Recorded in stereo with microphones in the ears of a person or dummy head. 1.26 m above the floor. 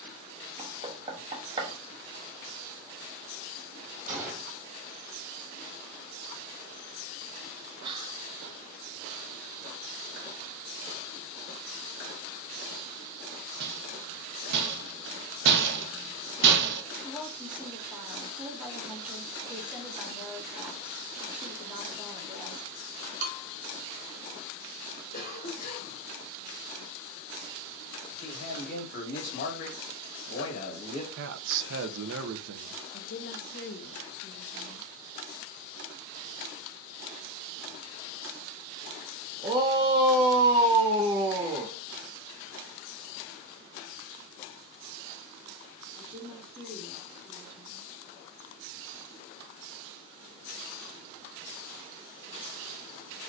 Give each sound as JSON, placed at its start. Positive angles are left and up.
{"t": 0.6, "sound": "knocking", "side_deg": -25, "distance_m": 0.6}
{"t": 4.1, "sound": "a gunshot", "side_deg": -40, "distance_m": 2.5}
{"t": 7.8, "sound": "whispering", "side_deg": -25, "distance_m": 1.4}
{"t": 13.6, "sound": "a rattle", "side_deg": -60, "distance_m": 0.7}
{"t": 17.0, "sound": "a woman speaking", "side_deg": -5, "distance_m": 0.7}
{"t": 23.2, "sound": "a bell", "side_deg": -45, "distance_m": 1.0}
{"t": 25.1, "sound": "a cough", "side_deg": 50, "distance_m": 1.3}
{"t": 28.1, "sound": "a man speaking", "side_deg": 50, "distance_m": 1.5}
{"t": 31.2, "sound": "a man speaking", "side_deg": -70, "distance_m": 0.5}
{"t": 32.9, "sound": "a woman speaking", "side_deg": 50, "distance_m": 0.8}
{"t": 39.4, "sound": "a shout", "side_deg": -30, "distance_m": 0.5}
{"t": 46.0, "sound": "a woman speaking", "side_deg": -10, "distance_m": 0.8}